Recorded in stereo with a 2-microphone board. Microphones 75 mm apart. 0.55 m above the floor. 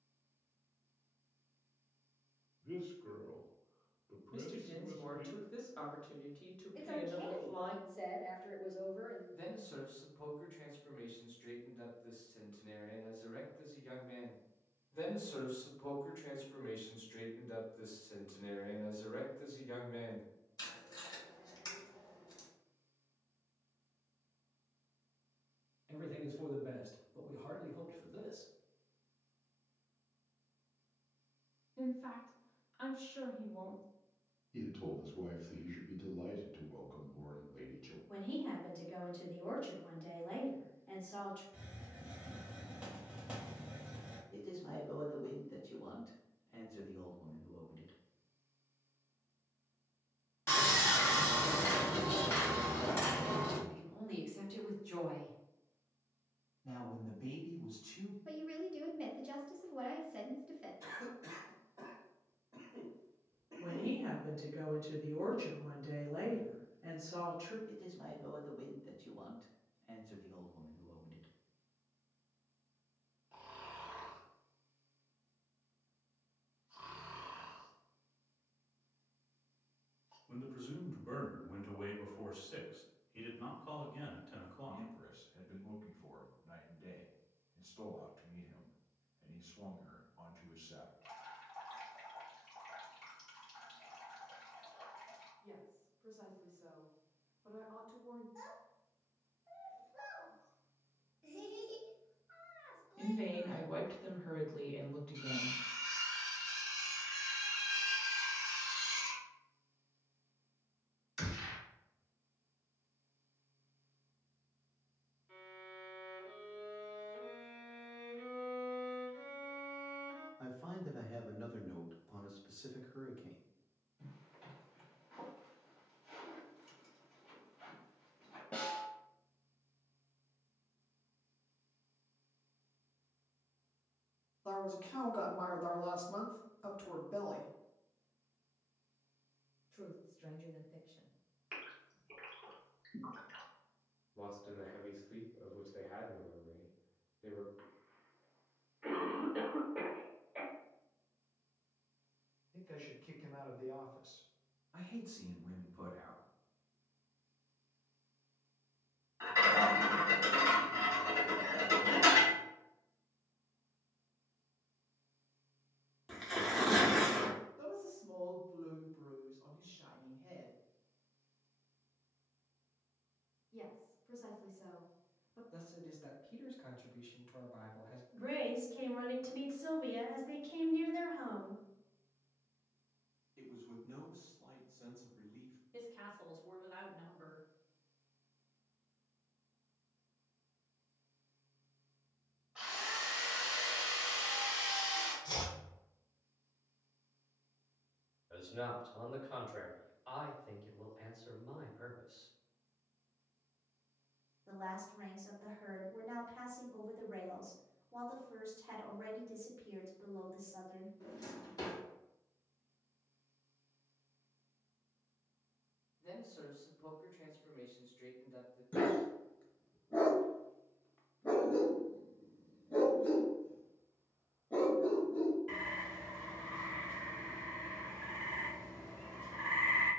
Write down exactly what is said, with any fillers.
This girl. The mister press must Dinsmore be. took this opportunity to "It's pay another okay," fly. Pete said after it was over, and Then Sir Sepulchre Transformation straightened up this centenarian as erect as a young man. Then Sir Sepulchre Transformation straightened up this centenarian as erect as a young man. Everything is for the best, but we hardly hoped for this. In fact, I'm sure he won't. He had told his wife that he should be delighted to welcome Lord and Lady Joanna. When he happened to go into the orchard one day later and saw... Tr- "It is my Lord the Wind that you want," answered the old woman who opened it. I can only accept it with joy. Now when the baby was two... But you really do admit the justice of what I have said in its defense. When he happened to go into the orchard one day later and saw... Tr- "It is my Lord the Wind that you want," answered the old woman who opened it. When the presumed Bernard went away before six, he did not call again at ten o'clock. The Empress had been looking for him night and day, and stole out to meet him, and he swung her onto his saddle. Yes, precisely so. But I ought to warn you. In vain I wiped them hurriedly and looked again. I find that I have another note upon a specific hurricane. There was a cow got mired there last month, up to her belly. Truth stranger than fiction. Lost in the heavy sleep of which they had no memory, they were... I think I should kick him out of the office. I hate seeing women put out. There was a small blue bruise on his shining head. Yes, precisely so. But thus it is that Peter's contribution to our Bible has... Grace came running to meet Sylvia as they came near their home. It was with no slight sense of relief. His castles were without number. Does not. On the contrary, I think it will answer my purpose. The last ranks of the herd were now passing over the rails, while the first had already disappeared below the southern. Then Sir Sepulchre Transformation straightened up the...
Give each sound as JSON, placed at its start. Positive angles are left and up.
{"t": 2.6, "sound": "a man speaking", "side_deg": -30, "distance_m": 1.4}
{"t": 4.3, "sound": "a woman speaking", "side_deg": 15, "distance_m": 0.8}
{"t": 6.7, "sound": "a woman speaking", "side_deg": 0, "distance_m": 1.3}
{"t": 9.3, "sound": "a man speaking", "side_deg": 20, "distance_m": 0.8}
{"t": 14.9, "sound": "a man speaking", "side_deg": 35, "distance_m": 1.2}
{"t": 20.6, "sound": "tape being pulled", "side_deg": 65, "distance_m": 0.8}
{"t": 25.9, "sound": "a man speaking", "side_deg": -35, "distance_m": 1.1}
{"t": 31.8, "sound": "a woman speaking", "side_deg": 10, "distance_m": 1.3}
{"t": 34.5, "sound": "a man speaking", "side_deg": 5, "distance_m": 1.4}
{"t": 38.1, "sound": "a woman speaking", "side_deg": 20, "distance_m": 1.2}
{"t": 41.5, "sound": "a hiss", "side_deg": -15, "distance_m": 0.7}
{"t": 44.3, "sound": "a man speaking", "side_deg": 50, "distance_m": 1.3}
{"t": 50.5, "sound": "sawing", "side_deg": 35, "distance_m": 1.6}
{"t": 53.7, "sound": "a woman speaking", "side_deg": -25, "distance_m": 1.8}
{"t": 56.6, "sound": "a man speaking", "side_deg": 0, "distance_m": 1.1}
{"t": 58.2, "sound": "a woman speaking", "side_deg": -15, "distance_m": 0.6}
{"t": 60.8, "sound": "a cough", "side_deg": -50, "distance_m": 1.2}
{"t": 63.6, "sound": "a woman speaking", "side_deg": -40, "distance_m": 0.9}
{"t": 67.7, "sound": "a man speaking", "side_deg": 15, "distance_m": 1.2}
{"t": 73.3, "sound": "snoring", "side_deg": -15, "distance_m": 0.7}
{"t": 80.3, "sound": "a man speaking", "side_deg": 5, "distance_m": 1.4}
{"t": 84.7, "sound": "a man speaking", "side_deg": -50, "distance_m": 1.7}
{"t": 91.0, "sound": "dripping", "side_deg": 5, "distance_m": 1.2}
{"t": 95.4, "sound": "a woman speaking", "side_deg": -20, "distance_m": 1.1}
{"t": 98.3, "sound": "a child speaking", "side_deg": -30, "distance_m": 1.3}
{"t": 103.0, "sound": "a woman speaking", "side_deg": 10, "distance_m": 0.9}
{"t": 105.1, "sound": "cutlery clinking", "side_deg": -55, "distance_m": 0.9}
{"t": 111.2, "sound": "a gunshot", "side_deg": -5, "distance_m": 1.5}
{"t": 115.3, "sound": "a violin", "side_deg": -10, "distance_m": 1.0}
{"t": 120.4, "sound": "a man speaking", "side_deg": -15, "distance_m": 1.1}
{"t": 124.0, "sound": "a zipper", "side_deg": -10, "distance_m": 1.5}
{"t": 128.5, "sound": "a snare drum", "side_deg": 20, "distance_m": 0.5}
{"t": 134.4, "sound": "a woman speaking", "side_deg": 20, "distance_m": 0.9}
{"t": 139.7, "sound": "a woman speaking", "side_deg": -15, "distance_m": 0.8}
{"t": 141.5, "sound": "a gasp", "side_deg": -10, "distance_m": 1.2}
{"t": 144.2, "sound": "a man speaking", "side_deg": 20, "distance_m": 1.4}
{"t": 147.6, "sound": "a cough", "side_deg": -15, "distance_m": 1.6}
{"t": 152.5, "sound": "a man speaking", "side_deg": -10, "distance_m": 1.8}
{"t": 154.7, "sound": "a man speaking", "side_deg": -25, "distance_m": 1.0}
{"t": 159.2, "sound": "a rattle", "side_deg": -45, "distance_m": 1.4}
{"t": 166.1, "sound": "tearing paper", "side_deg": 0, "distance_m": 0.6}
{"t": 167.6, "sound": "a woman speaking", "side_deg": -35, "distance_m": 0.8}
{"t": 173.5, "sound": "a woman speaking", "side_deg": 15, "distance_m": 0.8}
{"t": 175.5, "sound": "a man speaking", "side_deg": 15, "distance_m": 1.0}
{"t": 178.1, "sound": "a woman speaking", "side_deg": -45, "distance_m": 1.4}
{"t": 183.4, "sound": "a man speaking", "side_deg": -35, "distance_m": 1.2}
{"t": 185.7, "sound": "a woman speaking", "side_deg": -35, "distance_m": 1.3}
{"t": 192.6, "sound": "a drill", "side_deg": -10, "distance_m": 1.1}
{"t": 195.2, "sound": "chopping", "side_deg": 75, "distance_m": 0.5}
{"t": 198.3, "sound": "a man speaking", "side_deg": -15, "distance_m": 1.8}
{"t": 204.5, "sound": "a woman speaking", "side_deg": -35, "distance_m": 0.9}
{"t": 211.0, "sound": "a drawer", "side_deg": 65, "distance_m": 0.7}
{"t": 216.0, "sound": "a man speaking", "side_deg": 35, "distance_m": 1.0}
{"t": 218.7, "sound": "a dog barking", "side_deg": 20, "distance_m": 0.6}
{"t": 225.5, "sound": "a bird", "side_deg": 25, "distance_m": 1.1}